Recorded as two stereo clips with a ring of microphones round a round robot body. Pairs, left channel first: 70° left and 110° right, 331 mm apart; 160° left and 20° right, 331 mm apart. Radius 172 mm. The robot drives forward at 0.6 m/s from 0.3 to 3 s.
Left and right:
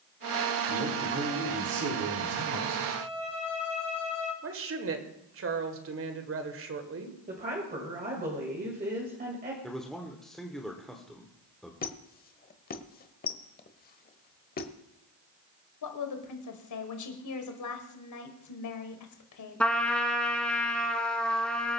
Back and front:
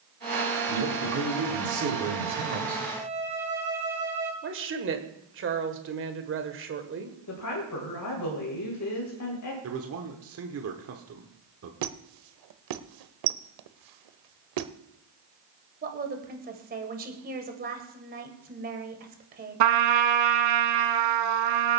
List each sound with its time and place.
0.7 s a man speaking: 50° right, 2.5 m; by 2.8 s 85° right, 2 m
2.9 s a violin: 30° left, 3.5 m
4.4 s a woman speaking: 70° right, 1.6 m
7.3 s a woman speaking: 175° right, 2.5 m
9.6 s a man speaking: 20° right, 1.2 m
11.8 s a squeak: 5° left, 0.7 m
15.8 s a woman speaking: 40° left, 1.8 m
19.6 s a trumpet: 20° right, 1.5 m